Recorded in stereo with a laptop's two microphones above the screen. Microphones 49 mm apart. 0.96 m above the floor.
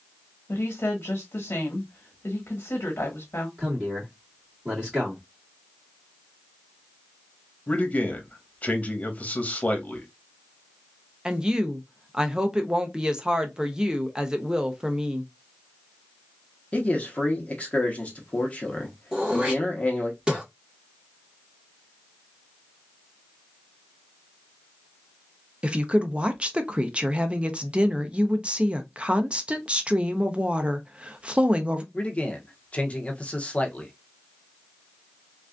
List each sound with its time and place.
0.5 s a woman speaking: 75° left (ahead or behind), 1.2 m
3.6 s a man speaking: 20° right (ahead or behind), 1.8 m
7.7 s a man speaking: 30° left (ahead or behind), 1.3 m
11.2 s a woman speaking: 15° right (ahead or behind), 0.5 m
16.7 s a man speaking: 30° left (ahead or behind), 1.0 m
19.1 s throat clearing: 20° right (ahead or behind), 1.5 m
25.6 s a woman speaking: 25° right (ahead or behind), 0.5 m
31.9 s a man speaking: 30° left (ahead or behind), 0.7 m